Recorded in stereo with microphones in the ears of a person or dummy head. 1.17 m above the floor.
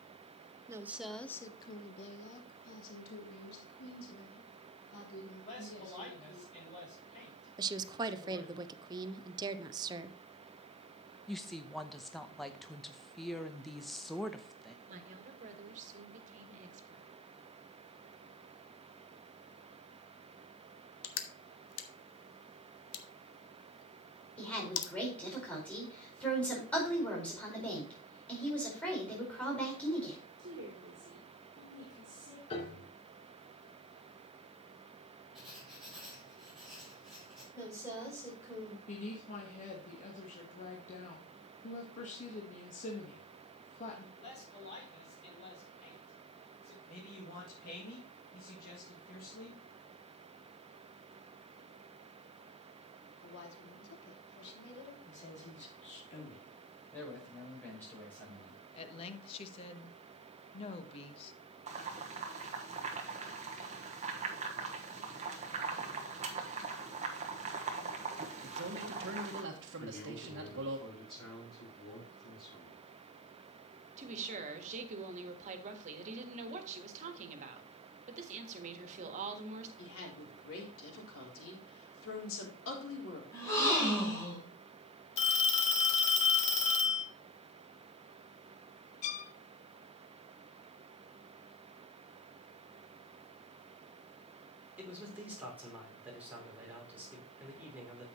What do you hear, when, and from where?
0.7 s a woman speaking: 20° right (ahead or behind), 0.7 m; by 6.4 s 70° left (ahead or behind), 3.5 m
5.4 s a man speaking: 35° left (ahead or behind), 6 m
7.6 s a woman speaking: 25° right (ahead or behind), 0.5 m
11.3 s a woman speaking: centre (ahead or behind), 0.8 m
14.8 s a woman speaking: 45° right (ahead or behind), 1.4 m
21.0 s crushing: 80° left, 1.2 m
24.4 s a woman speaking: 10° left (ahead or behind), 4.5 m
30.4 s a woman speaking: 55° right (ahead or behind), 2.5 m
32.5 s a piano: 35° left (ahead or behind), 2 m
35.4 s writing: 5° left (ahead or behind), 6.5 m
37.5 s a woman speaking: 15° right (ahead or behind), 4 m
38.9 s a woman speaking: 45° left (ahead or behind), 1.3 m
44.2 s a man speaking: 35° left (ahead or behind), 4 m
46.9 s a man speaking: 50° left (ahead or behind), 2 m
53.2 s a woman speaking: 65° left (ahead or behind), 2.5 m
55.0 s a man speaking: 40° left (ahead or behind), 2.5 m
56.9 s a man speaking: 10° left (ahead or behind), 5.5 m
58.7 s a woman speaking: 35° left (ahead or behind), 1.1 m
61.7 s boiling: 35° right (ahead or behind), 1.2 m
68.4 s a man speaking: 70° right (ahead or behind), 1.3 m
69.8 s a man speaking: 10° left (ahead or behind), 6.5 m
74.0 s a woman speaking: 45° right (ahead or behind), 1.4 m
79.8 s a woman speaking: 75° left (ahead or behind), 3.5 m
83.3 s a gasp: 15° left (ahead or behind), 4.5 m
85.2 s a phone ringing: 35° left (ahead or behind), 1.3 m
89.0 s a violin: 45° left (ahead or behind), 0.9 m
94.8 s a man speaking: 5° right (ahead or behind), 3 m